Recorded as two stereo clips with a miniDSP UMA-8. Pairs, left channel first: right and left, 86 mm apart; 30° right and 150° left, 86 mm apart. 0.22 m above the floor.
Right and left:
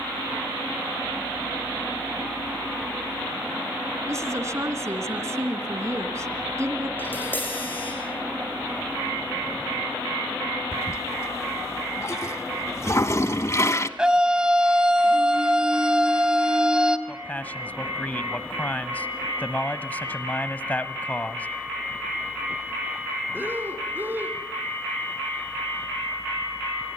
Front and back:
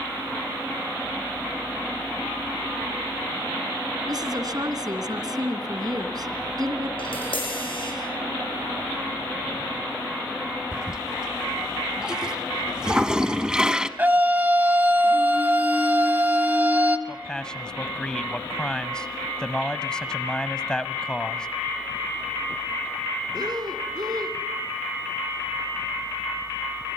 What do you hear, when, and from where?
4.1 s a woman speaking: 135° left, 2 m
7.0 s tapping: 20° right, 8 m
10.7 s a toilet flushing: 130° right, 0.8 m
14.0 s a scream: 150° left, 1.2 m
17.1 s a man speaking: 90° right, 1.1 m
23.3 s breathing: 150° left, 2 m